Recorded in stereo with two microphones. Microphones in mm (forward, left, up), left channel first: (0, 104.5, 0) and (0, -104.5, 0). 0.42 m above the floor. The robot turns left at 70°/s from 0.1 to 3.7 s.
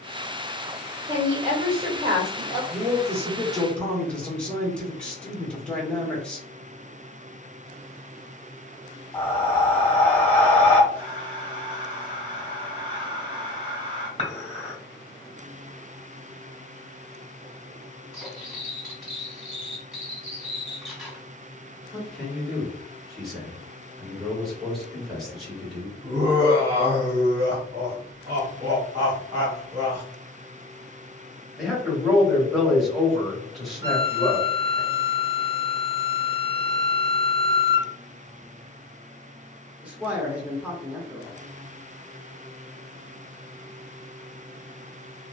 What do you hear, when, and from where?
1.1 s a woman speaking: 35° right, 1.7 m; by 2.6 s 140° right, 1.7 m
2.7 s a man speaking: 20° right (ahead or behind), 0.9 m; by 6.5 s 5° left (ahead or behind), 0.9 m
9.1 s breathing: 10° left (ahead or behind), 0.9 m
10.9 s breathing: 25° right (ahead or behind), 1.0 m
14.2 s dishes clattering: 30° left (ahead or behind), 1.5 m
18.1 s cutlery clinking: centre (ahead or behind), 1.7 m
21.9 s a man speaking: centre (ahead or behind), 1.7 m
26.0 s laughter: 35° right (ahead or behind), 1.6 m
31.6 s a man speaking: centre (ahead or behind), 1.7 m
33.8 s a flute: 10° right (ahead or behind), 1.3 m
39.8 s a man speaking: 5° right (ahead or behind), 0.8 m